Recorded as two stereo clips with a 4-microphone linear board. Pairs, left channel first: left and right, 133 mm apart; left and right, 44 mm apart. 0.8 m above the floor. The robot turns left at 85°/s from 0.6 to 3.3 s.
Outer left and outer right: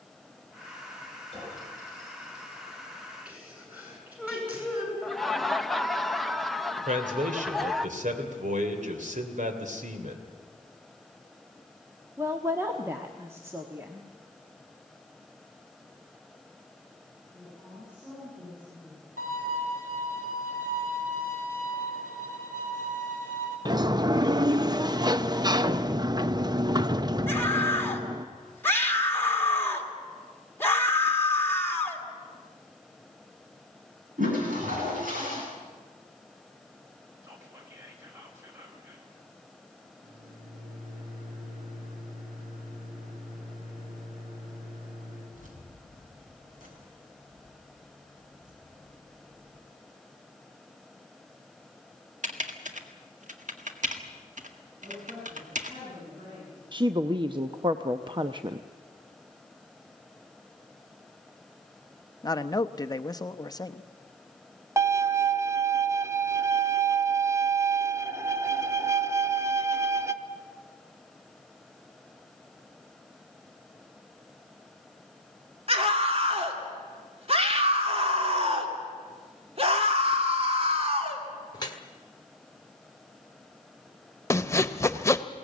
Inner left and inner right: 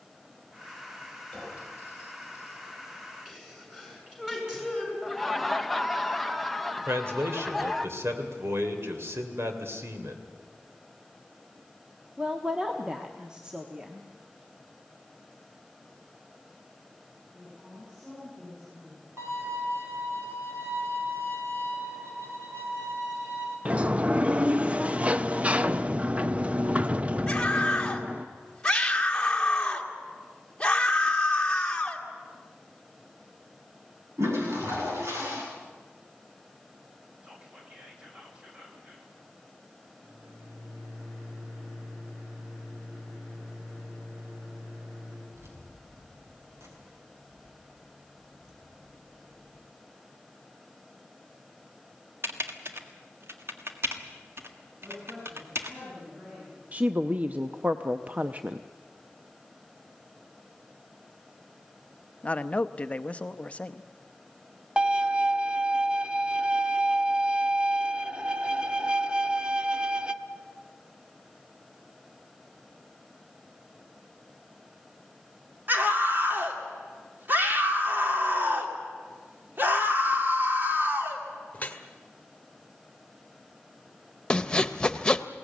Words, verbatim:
Translation of the Seventh Voyage of Sinbad the Seaman. Well, what of that? Asked Sylvia. She believes in corporal punishment. Not a note do they whistle or sing.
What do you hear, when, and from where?
1.3 s a clink: 40° left (ahead or behind), 8.5 m; by 2.6 s 30° left (ahead or behind), 8.5 m
3.2 s a sneeze: 5° right (ahead or behind), 7.5 m; by 4.9 s 10° right (ahead or behind), 7.5 m
5.0 s laughter: centre (ahead or behind), 0.9 m
6.9 s a man speaking: 60° right (ahead or behind), 2.5 m
12.2 s a woman speaking: 20° right (ahead or behind), 1.4 m
17.3 s a woman speaking: 10° right (ahead or behind), 8.5 m
19.2 s a violin: 70° right (ahead or behind), 5 m
23.6 s a sliding door: 30° right (ahead or behind), 0.5 m
27.3 s a scream: 15° left (ahead or behind), 1.7 m
34.2 s a toilet flushing: 70° right (ahead or behind), 8 m
37.2 s whispering: 20° right (ahead or behind), 1.5 m
40.0 s a microwave: 75° right (ahead or behind), 7 m
45.3 s keys jangling: 65° right (ahead or behind), 5.5 m
52.2 s typing on a keyboard: 60° right (ahead or behind), 1.7 m
54.8 s a man speaking: 35° right (ahead or behind), 9.5 m
56.7 s a woman speaking: 35° right (ahead or behind), 0.6 m
62.2 s a man speaking: 25° left (ahead or behind), 0.7 m
64.8 s a violin: 20° right (ahead or behind), 0.7 m
75.7 s a scream: 45° right (ahead or behind), 2.5 m
81.5 s dripping: 30° left (ahead or behind), 1.5 m
84.3 s sawing: 20° left (ahead or behind), 0.7 m